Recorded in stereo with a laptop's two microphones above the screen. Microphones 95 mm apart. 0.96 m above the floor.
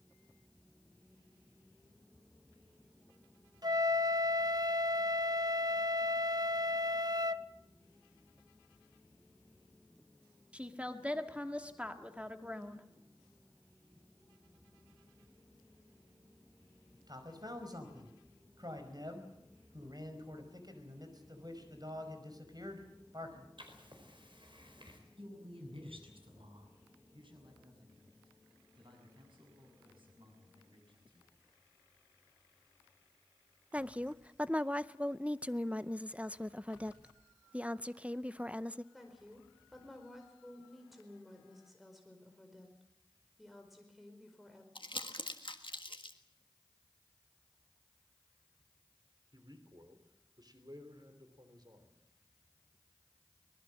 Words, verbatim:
She fell dead upon the spot without a groan. Top has found something, cried Neb, who ran toward a thicket in the midst of which the dog had disappeared, barking. You only administers the law. You shall let nothing hurt. Divide the council full force of Montfort and Richards. Thank you, but my wife won't need to remind Missus Ellsworth of her debt. The answer came before Anna's... Thank you, but my wife won't need to remind Missus Ellsworth of her debt. The answer came before Anna... He recoiled, but she laid her hand upon his arm.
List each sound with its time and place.
3.6 s a flute: 45° right (ahead or behind), 0.6 m
10.5 s a woman speaking: 15° right (ahead or behind), 1.5 m
17.1 s a man speaking: 45° right (ahead or behind), 5 m
23.6 s writing: 65° right (ahead or behind), 4.5 m
25.2 s a woman speaking: 80° right, 7.5 m
27.1 s a man speaking: 65° right (ahead or behind), 6.5 m
33.7 s a woman speaking: 15° right (ahead or behind), 0.6 m
38.9 s a woman speaking: centre (ahead or behind), 4.5 m
44.8 s crumpling: 60° left (ahead or behind), 1.7 m
49.3 s a man speaking: 50° right (ahead or behind), 3 m